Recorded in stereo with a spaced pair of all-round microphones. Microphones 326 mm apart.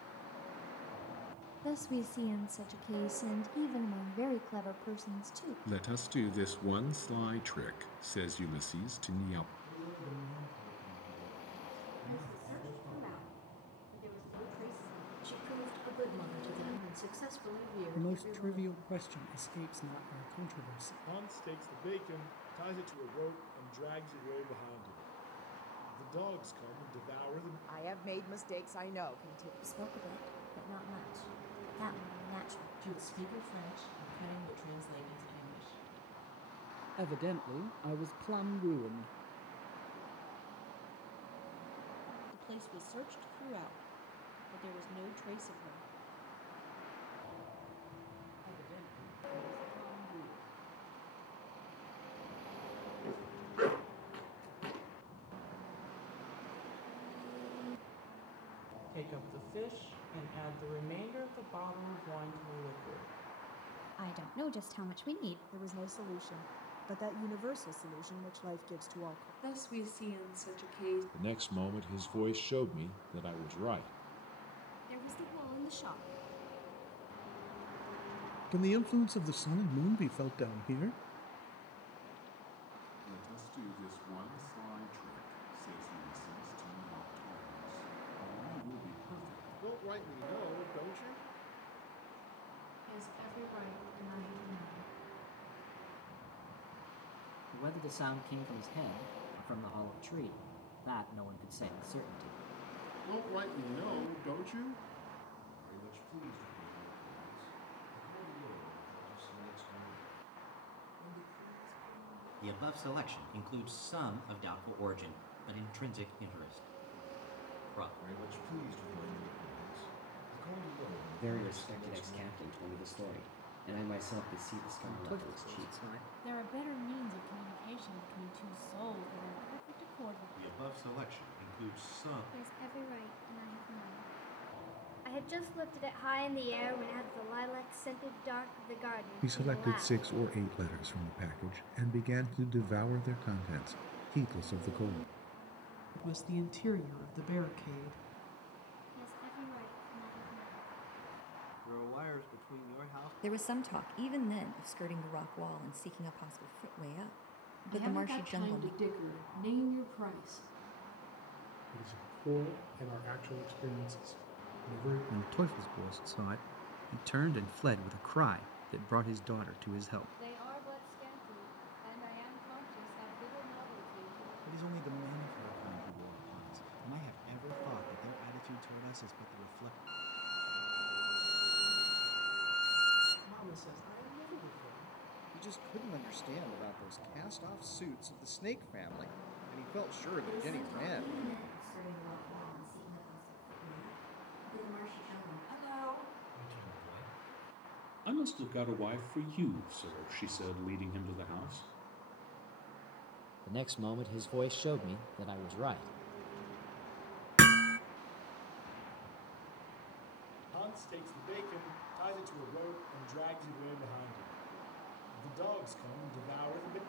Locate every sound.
1.6 s a woman speaking: 10° left (ahead or behind), 1.9 m
5.7 s a man speaking: 40° left (ahead or behind), 0.7 m
9.7 s a man speaking: 75° right (ahead or behind), 9.5 m
11.9 s a woman speaking: 80° right, 3.5 m
15.2 s a woman speaking: 60° right (ahead or behind), 4 m
17.9 s a man speaking: 30° left (ahead or behind), 1.0 m
21.1 s a man speaking: 35° left (ahead or behind), 1.1 m
27.7 s a woman speaking: 10° left (ahead or behind), 0.7 m
29.6 s a woman speaking: 10° right (ahead or behind), 1.6 m
32.8 s a woman speaking: 60° right (ahead or behind), 5.5 m
37.0 s a man speaking: 30° right (ahead or behind), 0.6 m
42.3 s a woman speaking: 15° right (ahead or behind), 1.7 m
48.4 s a man speaking: 35° right (ahead or behind), 6.5 m
53.0 s a zipper: 50° right (ahead or behind), 4.5 m
58.9 s a woman speaking: 10° right (ahead or behind), 4 m
64.0 s a woman speaking: 10° left (ahead or behind), 1.0 m
65.5 s a woman speaking: 10° right (ahead or behind), 0.6 m
69.4 s a woman speaking: 25° left (ahead or behind), 2.5 m
71.1 s a man speaking: 15° right (ahead or behind), 1.0 m
74.9 s a woman speaking: 70° left (ahead or behind), 0.9 m
78.5 s a man speaking: 30° left (ahead or behind), 0.8 m
83.0 s a man speaking: 15° right (ahead or behind), 5.5 m
89.6 s a man speaking: 30° left (ahead or behind), 1.2 m
92.9 s a woman speaking: 50° right (ahead or behind), 5 m
97.5 s a man speaking: 60° left (ahead or behind), 0.9 m
103.1 s a man speaking: 45° left (ahead or behind), 2 m
105.6 s a man speaking: 80° right, 7.5 m
111.0 s a woman speaking: 70° right (ahead or behind), 4.5 m
112.4 s a man speaking: 65° right (ahead or behind), 2 m
118.0 s a man speaking: 40° right (ahead or behind), 5 m
121.2 s a man speaking: 25° right (ahead or behind), 2 m
124.8 s a man speaking: 35° right (ahead or behind), 2 m
126.2 s a woman speaking: 15° left (ahead or behind), 1.8 m
130.4 s a man speaking: 70° right (ahead or behind), 2.5 m
132.3 s a woman speaking: 25° left (ahead or behind), 1.2 m
135.1 s a woman speaking: 5° left (ahead or behind), 1.8 m
139.2 s a man speaking: 35° right (ahead or behind), 0.7 m
145.9 s a woman speaking: 60° left (ahead or behind), 1.4 m
148.9 s a woman speaking: 55° right (ahead or behind), 3 m
151.7 s a man speaking: 70° left (ahead or behind), 1.0 m
153.2 s a woman speaking: 25° left (ahead or behind), 1.0 m
157.7 s a woman speaking: 80° right, 1.8 m
161.7 s a man speaking: 25° right (ahead or behind), 2.5 m
165.1 s a man speaking: 50° right (ahead or behind), 0.5 m
170.2 s a woman speaking: 10° right (ahead or behind), 4.5 m
174.5 s a man speaking: 65° right (ahead or behind), 0.9 m
179.9 s a violin: 45° right (ahead or behind), 1.6 m
183.2 s a woman speaking: 60° right (ahead or behind), 4 m
185.3 s a man speaking: 30° left (ahead or behind), 0.7 m
190.2 s a woman speaking: 65° right (ahead or behind), 10 m
195.5 s a man speaking: 80° right, 5 m
198.1 s a man speaking: 25° right (ahead or behind), 1.8 m
203.5 s a man speaking: 15° right (ahead or behind), 0.6 m
207.4 s hammering: 35° right (ahead or behind), 0.8 m
210.5 s a man speaking: 30° left (ahead or behind), 2.5 m